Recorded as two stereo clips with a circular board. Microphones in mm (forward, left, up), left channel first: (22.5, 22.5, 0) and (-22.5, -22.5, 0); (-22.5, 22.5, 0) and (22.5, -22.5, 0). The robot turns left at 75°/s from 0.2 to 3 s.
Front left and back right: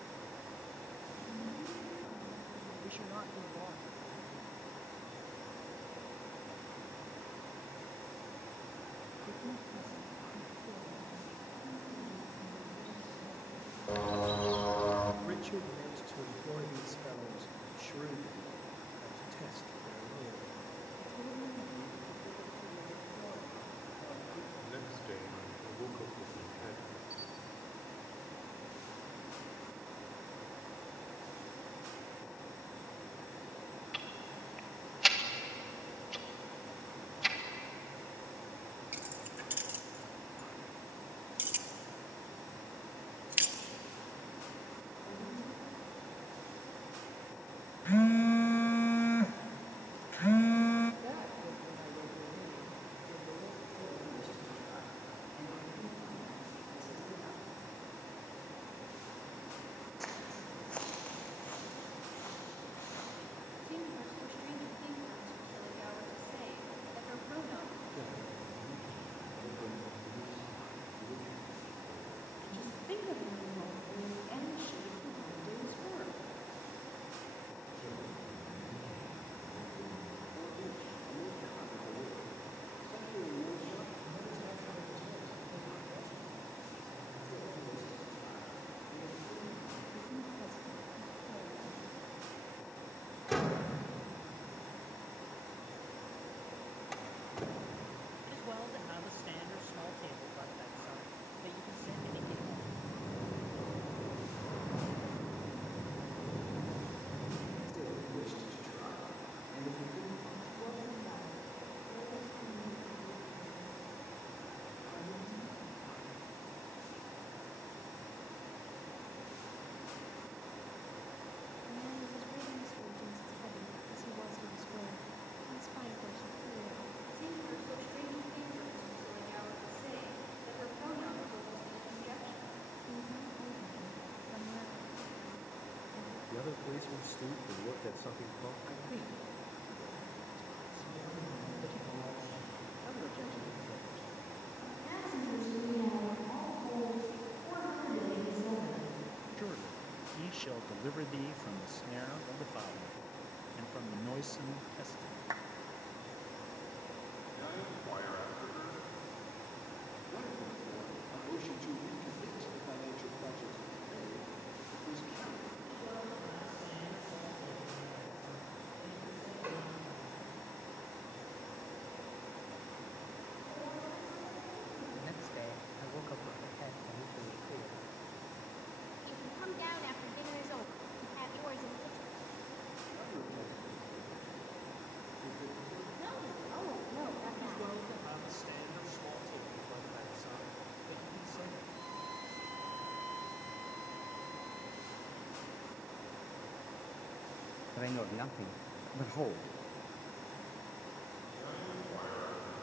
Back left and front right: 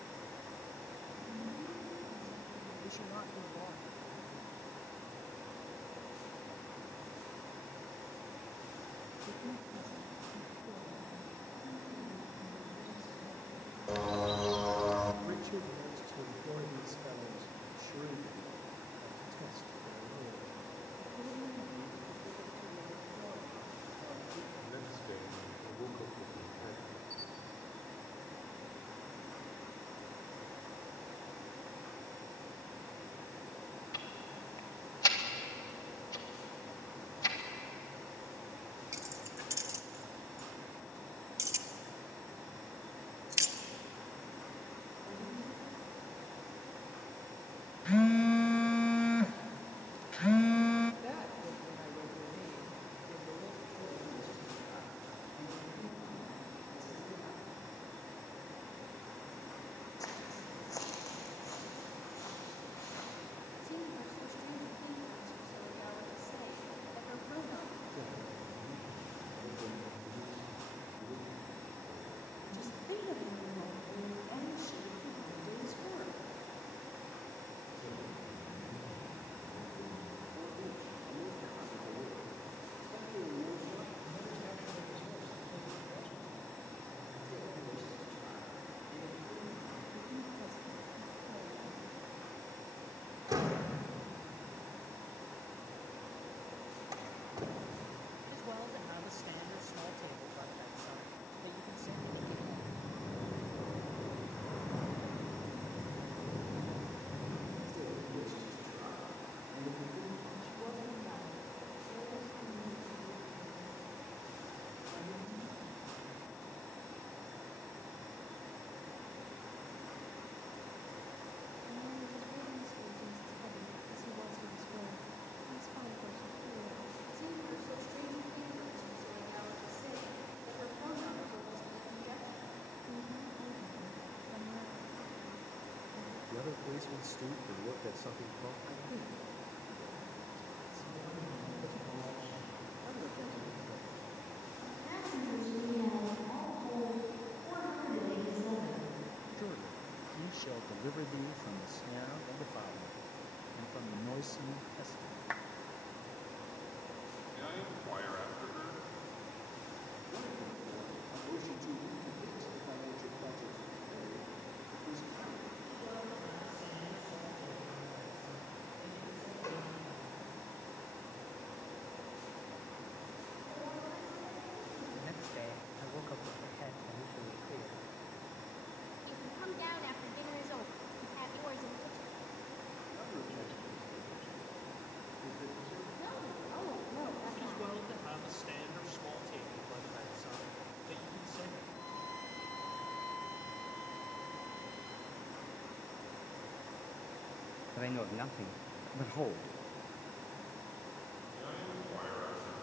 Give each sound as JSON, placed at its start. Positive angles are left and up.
{"t": 1.1, "sound": "a woman speaking", "azimuth_deg": 10, "distance_m": 8.0}
{"t": 2.8, "sound": "a man speaking", "azimuth_deg": 170, "distance_m": 0.9}
{"t": 9.3, "sound": "a woman speaking", "azimuth_deg": -90, "distance_m": 2.5}
{"t": 11.6, "sound": "a woman speaking", "azimuth_deg": 110, "distance_m": 9.0}
{"t": 13.9, "sound": "a bird", "azimuth_deg": 30, "distance_m": 1.2}
{"t": 15.2, "sound": "a man speaking", "azimuth_deg": -45, "distance_m": 1.6}
{"t": 21.0, "sound": "a woman speaking", "azimuth_deg": 10, "distance_m": 2.0}
{"t": 24.6, "sound": "a man speaking", "azimuth_deg": 120, "distance_m": 3.0}
{"t": 27.1, "sound": "a camera shutter", "azimuth_deg": 70, "distance_m": 1.4}
{"t": 33.9, "sound": "ticking", "azimuth_deg": 140, "distance_m": 2.0}
{"t": 38.9, "sound": "keys jangling", "azimuth_deg": -80, "distance_m": 1.1}
{"t": 45.0, "sound": "a woman speaking", "azimuth_deg": 25, "distance_m": 3.5}
{"t": 47.9, "sound": "a phone buzzing", "azimuth_deg": 75, "distance_m": 0.6}
{"t": 51.0, "sound": "a woman speaking", "azimuth_deg": -130, "distance_m": 1.7}
{"t": 53.7, "sound": "a man speaking", "azimuth_deg": 150, "distance_m": 7.5}
{"t": 60.0, "sound": "footsteps", "azimuth_deg": 135, "distance_m": 3.5}
{"t": 63.5, "sound": "a woman speaking", "azimuth_deg": 165, "distance_m": 3.0}
{"t": 67.9, "sound": "a man speaking", "azimuth_deg": -65, "distance_m": 3.5}
{"t": 72.4, "sound": "a woman speaking", "azimuth_deg": 105, "distance_m": 3.5}
{"t": 77.7, "sound": "a man speaking", "azimuth_deg": 125, "distance_m": 6.5}
{"t": 80.3, "sound": "a man speaking", "azimuth_deg": -10, "distance_m": 2.5}
{"t": 84.0, "sound": "a man speaking", "azimuth_deg": -155, "distance_m": 6.0}
{"t": 87.2, "sound": "a man speaking", "azimuth_deg": 50, "distance_m": 4.0}
{"t": 89.9, "sound": "a woman speaking", "azimuth_deg": -35, "distance_m": 2.0}
{"t": 93.3, "sound": "a door slam", "azimuth_deg": -45, "distance_m": 3.0}
{"t": 98.3, "sound": "a man speaking", "azimuth_deg": -75, "distance_m": 1.2}
{"t": 101.7, "sound": "snoring", "azimuth_deg": 90, "distance_m": 7.0}
{"t": 107.7, "sound": "a man speaking", "azimuth_deg": -45, "distance_m": 4.0}
{"t": 110.4, "sound": "a woman speaking", "azimuth_deg": 45, "distance_m": 4.0}
{"t": 114.9, "sound": "a woman speaking", "azimuth_deg": 10, "distance_m": 3.5}
{"t": 121.7, "sound": "a woman speaking", "azimuth_deg": -50, "distance_m": 2.0}
{"t": 127.0, "sound": "a woman speaking", "azimuth_deg": -75, "distance_m": 4.0}
{"t": 132.9, "sound": "a woman speaking", "azimuth_deg": -40, "distance_m": 1.9}
{"t": 136.3, "sound": "a man speaking", "azimuth_deg": -10, "distance_m": 1.1}
{"t": 138.7, "sound": "a man speaking", "azimuth_deg": -65, "distance_m": 2.5}
{"t": 140.8, "sound": "a man speaking", "azimuth_deg": 70, "distance_m": 10.0}
{"t": 142.8, "sound": "a man speaking", "azimuth_deg": -55, "distance_m": 3.0}
{"t": 144.6, "sound": "a woman speaking", "azimuth_deg": 90, "distance_m": 9.5}
{"t": 149.4, "sound": "a man speaking", "azimuth_deg": 130, "distance_m": 0.8}
{"t": 155.3, "sound": "a clap", "azimuth_deg": -115, "distance_m": 1.2}
{"t": 157.3, "sound": "a man speaking", "azimuth_deg": 65, "distance_m": 3.5}
{"t": 160.1, "sound": "a man speaking", "azimuth_deg": -30, "distance_m": 3.5}
{"t": 165.6, "sound": "a man speaking", "azimuth_deg": -100, "distance_m": 7.5}
{"t": 169.4, "sound": "a gunshot", "azimuth_deg": 170, "distance_m": 4.0}
{"t": 173.4, "sound": "a woman speaking", "azimuth_deg": 30, "distance_m": 9.5}
{"t": 175.0, "sound": "a man speaking", "azimuth_deg": 85, "distance_m": 1.5}
{"t": 179.1, "sound": "a woman speaking", "azimuth_deg": 90, "distance_m": 1.4}
{"t": 182.9, "sound": "a man speaking", "azimuth_deg": -145, "distance_m": 3.5}
{"t": 186.0, "sound": "a woman speaking", "azimuth_deg": 170, "distance_m": 3.0}
{"t": 187.4, "sound": "a man speaking", "azimuth_deg": -125, "distance_m": 2.0}
{"t": 191.7, "sound": "a violin", "azimuth_deg": 145, "distance_m": 10.0}
{"t": 197.8, "sound": "a man speaking", "azimuth_deg": 80, "distance_m": 0.8}
{"t": 201.3, "sound": "a man speaking", "azimuth_deg": 35, "distance_m": 7.5}